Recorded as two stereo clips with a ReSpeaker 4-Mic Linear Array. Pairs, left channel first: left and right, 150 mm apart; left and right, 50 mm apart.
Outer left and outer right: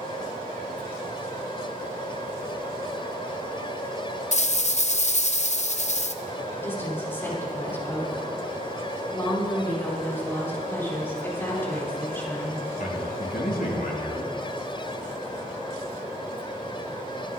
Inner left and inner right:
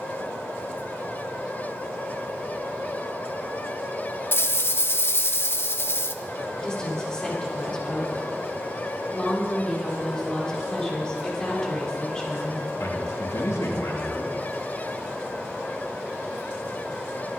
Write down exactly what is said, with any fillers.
Distance of safety is broken. Long living of those lost pleasures exaggerates the charm.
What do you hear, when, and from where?
4.3 s a rattle: 50° left (ahead or behind), 0.6 m
6.6 s a woman speaking: 15° left (ahead or behind), 4.5 m
12.8 s a man speaking: 75° left (ahead or behind), 3 m